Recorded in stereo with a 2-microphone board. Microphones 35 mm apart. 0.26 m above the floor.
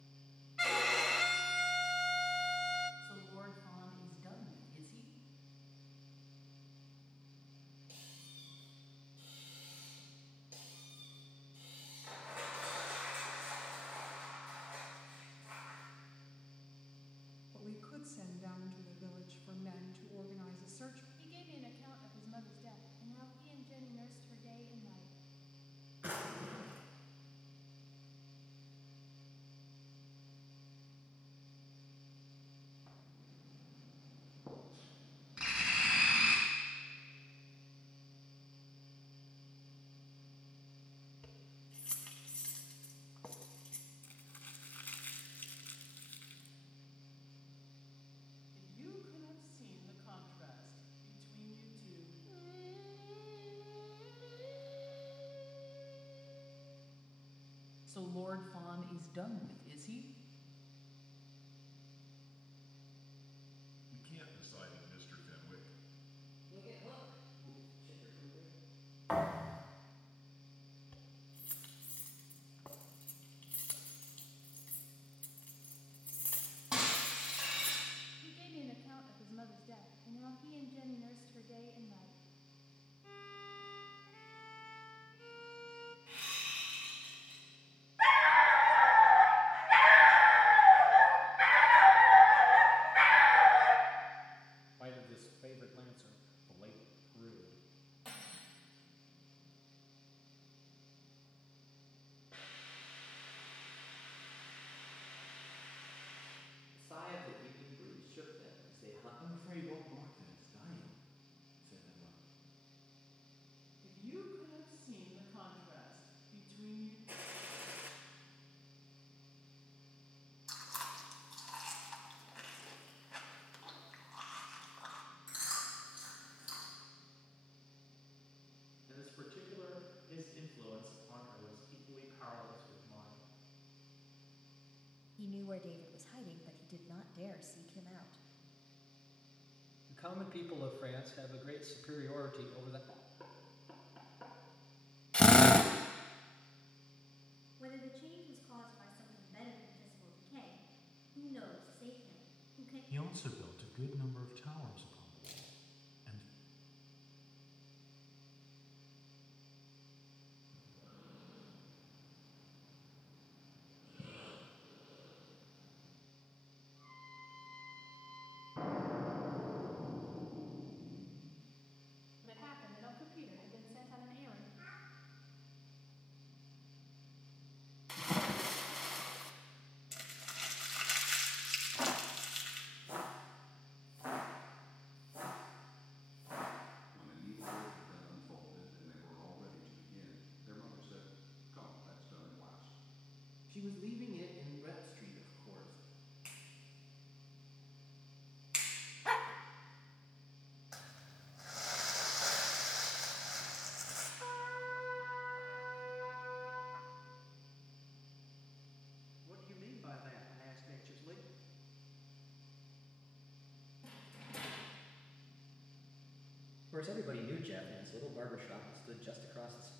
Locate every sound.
0.6 s a violin: 5° left (ahead or behind), 0.6 m
3.0 s a woman speaking: 40° left (ahead or behind), 1.8 m
7.9 s a squeak: 75° right (ahead or behind), 4 m
12.0 s crushing: 60° right (ahead or behind), 5 m
17.5 s a woman speaking: centre (ahead or behind), 1.6 m
21.2 s a woman speaking: centre (ahead or behind), 1.5 m
26.0 s a drawer: 60° right (ahead or behind), 1.5 m
32.9 s writing: 30° right (ahead or behind), 3 m
41.2 s keys jangling: 30° left (ahead or behind), 1.2 m
44.0 s crumpling: 65° left (ahead or behind), 0.7 m
48.5 s a woman speaking: 15° left (ahead or behind), 1.4 m
52.2 s singing: 15° left (ahead or behind), 0.8 m
57.9 s a woman speaking: 15° right (ahead or behind), 0.9 m
63.9 s a man speaking: 50° left (ahead or behind), 2 m
66.5 s a man speaking: 75° right (ahead or behind), 5.5 m
69.1 s a thud: 20° right (ahead or behind), 5.5 m
70.9 s keys jangling: 50° left (ahead or behind), 1.1 m
76.7 s breaking glass: 30° right (ahead or behind), 6 m
78.2 s a woman speaking: 30° left (ahead or behind), 1.1 m
83.0 s a violin: 30° left (ahead or behind), 0.5 m
86.1 s a whoosh: 65° right (ahead or behind), 5.5 m
88.0 s a dog barking: 20° right (ahead or behind), 1.3 m
94.8 s a man speaking: 5° left (ahead or behind), 1.1 m
98.0 s cutlery clinking: 5° left (ahead or behind), 5 m
102.3 s a hiss: 30° left (ahead or behind), 4 m
106.8 s a man speaking: 75° right (ahead or behind), 5.5 m
109.2 s a man speaking: 40° right (ahead or behind), 4 m
113.8 s a woman speaking: 70° right (ahead or behind), 5.5 m
117.1 s a gunshot: 65° right (ahead or behind), 1.3 m
120.5 s chewing: centre (ahead or behind), 1.5 m
125.3 s chewing: 50° right (ahead or behind), 5.5 m
128.9 s a man speaking: 35° left (ahead or behind), 6.5 m
135.2 s a woman speaking: 5° left (ahead or behind), 1.0 m
139.9 s a man speaking: 25° left (ahead or behind), 1.0 m
142.9 s knocking: 15° right (ahead or behind), 3 m
145.1 s a drill: 30° left (ahead or behind), 0.8 m
147.6 s a woman speaking: 10° left (ahead or behind), 4.5 m
152.9 s a man speaking: 45° left (ahead or behind), 1.4 m
155.2 s a crack: 35° right (ahead or behind), 1.6 m
160.5 s breathing: 65° right (ahead or behind), 3 m
166.8 s a trumpet: 45° left (ahead or behind), 3 m
168.6 s an explosion: 50° right (ahead or behind), 2.0 m
172.2 s a woman speaking: 50° right (ahead or behind), 2.5 m
174.6 s a child speaking: 70° right (ahead or behind), 3 m
177.9 s a splash: centre (ahead or behind), 0.9 m
179.9 s crumpling: 5° right (ahead or behind), 1.2 m
181.7 s footsteps: 25° right (ahead or behind), 1.8 m; by 187.6 s 65° right (ahead or behind), 8 m
186.9 s a man speaking: 35° right (ahead or behind), 3 m
193.5 s a man speaking: 65° right (ahead or behind), 3.5 m
196.2 s a clap: 30° right (ahead or behind), 2 m
199.1 s a dog barking: 15° left (ahead or behind), 0.7 m
200.7 s crumpling: 10° right (ahead or behind), 2 m
204.2 s a trumpet: 20° right (ahead or behind), 1.4 m
209.2 s a man speaking: 35° right (ahead or behind), 2.5 m
213.8 s a rattle: 10° left (ahead or behind), 4 m
216.7 s a man speaking: 60° right (ahead or behind), 3 m